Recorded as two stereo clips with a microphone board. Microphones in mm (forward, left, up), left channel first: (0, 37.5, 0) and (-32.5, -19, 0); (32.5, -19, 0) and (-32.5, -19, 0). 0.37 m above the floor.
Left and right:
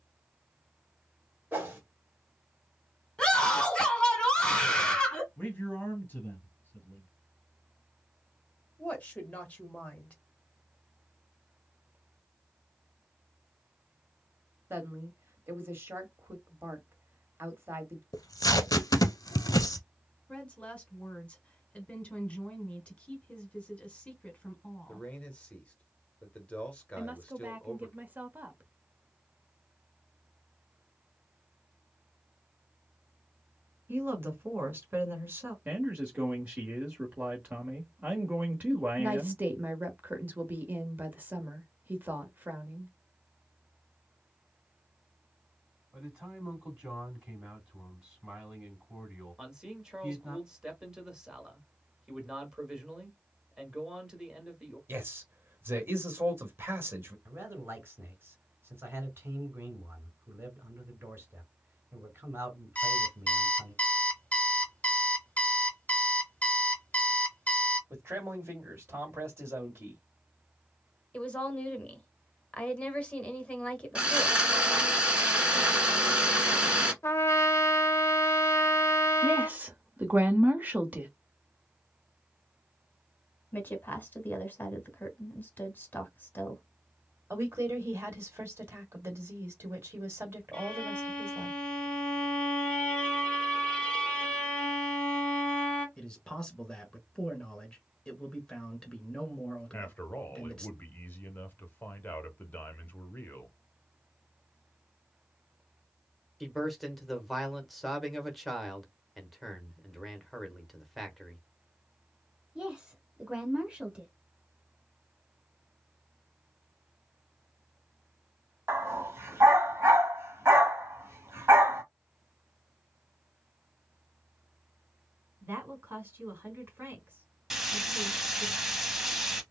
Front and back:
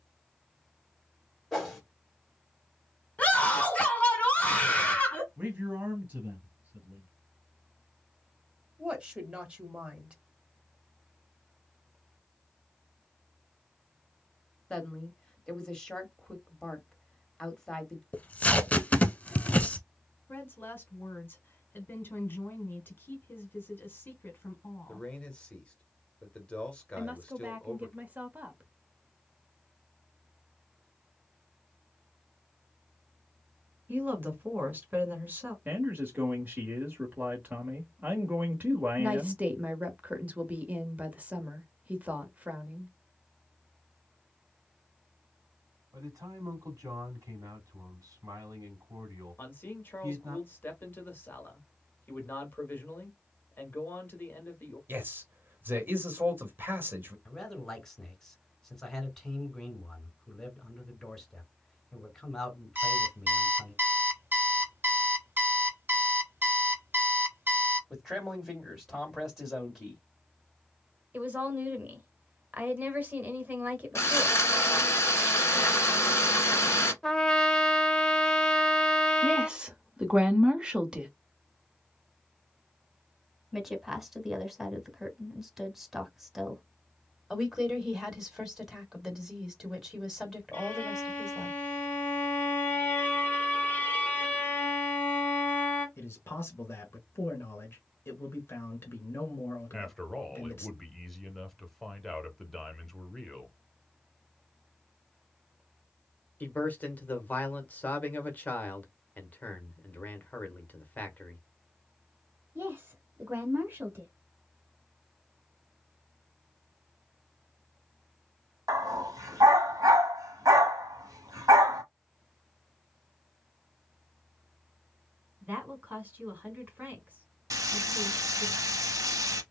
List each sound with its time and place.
1.5 s a whoosh: 85° right, 1.5 m
3.2 s a scream: 10° left, 1.5 m
5.4 s a man speaking: 120° left, 2.5 m
8.8 s a woman speaking: 115° left, 1.3 m
14.7 s a woman speaking: 80° right, 1.4 m
18.1 s tape being pulled: 65° left, 0.6 m
20.3 s a woman speaking: 5° left, 1.2 m
24.9 s a man speaking: 35° left, 0.9 m
27.0 s a woman speaking: 145° right, 0.9 m
33.9 s a woman speaking: 145° right, 1.6 m
35.6 s a man speaking: 155° right, 0.9 m
39.0 s a woman speaking: 140° right, 1.0 m
45.9 s a man speaking: 160° left, 2 m
49.4 s a man speaking: 45° right, 1.4 m
54.9 s a man speaking: 145° right, 1.3 m
57.2 s a man speaking: 80° right, 2 m
62.8 s an alarm clock: 125° left, 1.0 m
67.9 s a man speaking: 80° right, 1.7 m
71.1 s a woman speaking: 125° left, 1.2 m
74.0 s sawing: 50° right, 1.2 m
77.0 s a trumpet: 75° left, 0.6 m
79.2 s a woman speaking: 125° right, 1.0 m
83.5 s a woman speaking: 95° left, 1.1 m
87.3 s a woman speaking: 90° right, 1.5 m
90.5 s a violin: straight ahead, 1.4 m
96.0 s a man speaking: 10° right, 1.4 m
99.7 s a man speaking: 85° left, 0.9 m
106.4 s a man speaking: 30° right, 1.0 m
112.5 s a woman speaking: straight behind, 1.3 m
118.7 s a dog barking: 170° right, 1.3 m
125.4 s a woman speaking: 140° right, 1.7 m
127.5 s frying: 155° left, 0.9 m